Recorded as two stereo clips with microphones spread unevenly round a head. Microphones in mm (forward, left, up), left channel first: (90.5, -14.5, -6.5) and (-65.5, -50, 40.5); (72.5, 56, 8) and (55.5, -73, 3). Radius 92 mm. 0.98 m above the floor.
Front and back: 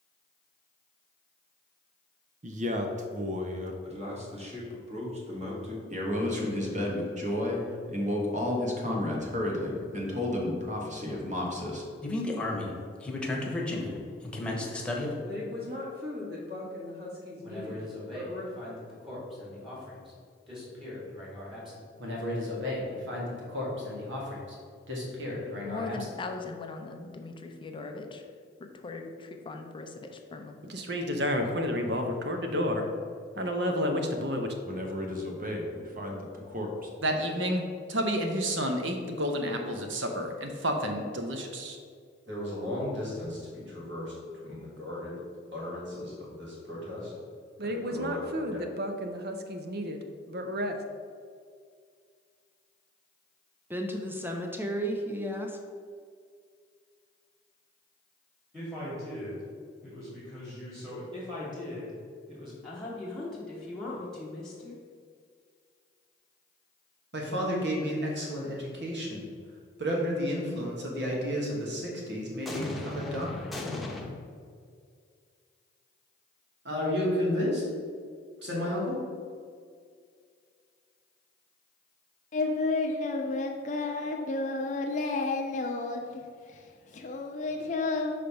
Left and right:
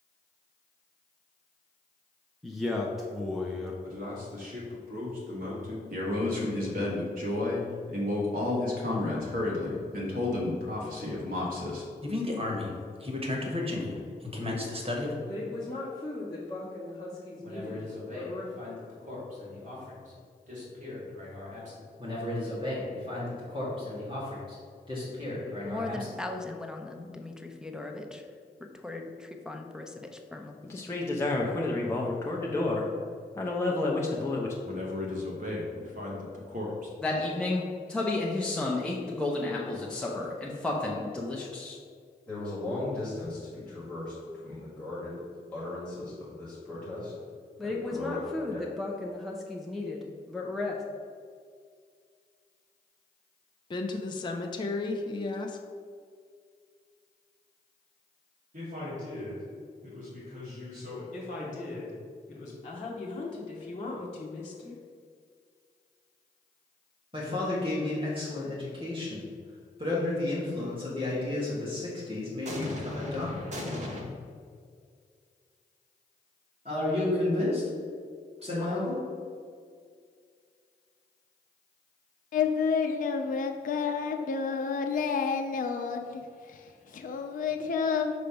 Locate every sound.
2.4 s a man speaking: straight behind, 0.6 m
3.8 s a man speaking: 115° right, 1.7 m
5.9 s a man speaking: 120° right, 1.3 m
12.0 s a man speaking: 60° right, 1.2 m
15.2 s a woman speaking: 150° left, 1.5 m
17.4 s a man speaking: 105° right, 2 m
22.0 s a man speaking: 160° right, 1.7 m
25.6 s a woman speaking: 15° right, 0.7 m
30.6 s a man speaking: 160° left, 0.6 m
34.6 s a man speaking: 130° right, 1.0 m
37.0 s a man speaking: 170° left, 0.7 m
42.3 s a man speaking: 165° left, 2 m
47.6 s a woman speaking: 175° left, 0.6 m
53.7 s a woman speaking: 100° left, 0.5 m
58.5 s a man speaking: 90° right, 1.8 m
61.1 s a man speaking: 125° left, 1.7 m
62.6 s a woman speaking: 75° left, 0.9 m
67.1 s a man speaking: 155° right, 1.5 m
72.5 s an explosion: 90° right, 0.8 m
76.7 s a man speaking: 150° right, 2 m
82.3 s singing: 65° left, 0.5 m